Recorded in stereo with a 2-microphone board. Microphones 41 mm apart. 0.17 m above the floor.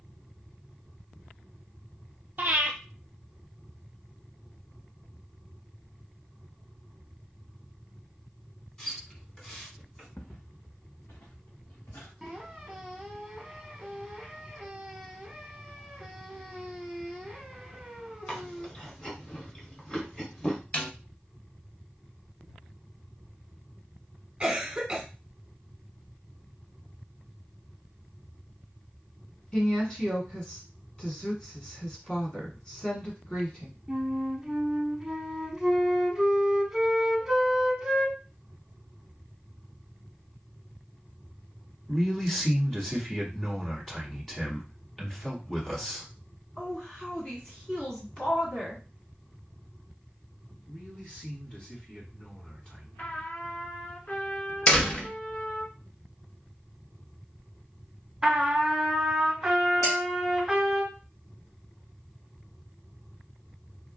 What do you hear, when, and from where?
2.4 s breathing: 50° right (ahead or behind), 0.7 m
8.8 s a splash: 15° left (ahead or behind), 1.3 m
10.2 s footsteps: 45° left (ahead or behind), 0.9 m; by 12.1 s 80° left, 3 m
12.2 s a squeak: 15° right (ahead or behind), 0.7 m
18.3 s chewing: 25° left (ahead or behind), 1.2 m
20.7 s a snare drum: 35° left (ahead or behind), 1.2 m
24.4 s a cough: 25° right (ahead or behind), 1.3 m
29.5 s a woman speaking: 20° left (ahead or behind), 1.4 m
33.9 s a flute: 10° right (ahead or behind), 0.6 m
41.9 s a man speaking: 10° left (ahead or behind), 1.1 m
46.6 s a woman speaking: 20° left (ahead or behind), 1.8 m
50.7 s a man speaking: 30° left (ahead or behind), 1.7 m
53.0 s a trumpet: 40° left (ahead or behind), 1.0 m
54.7 s a door slam: 30° left (ahead or behind), 1.4 m
58.2 s a trumpet: 15° right (ahead or behind), 1.5 m
59.8 s dishes clattering: 60° left (ahead or behind), 1.9 m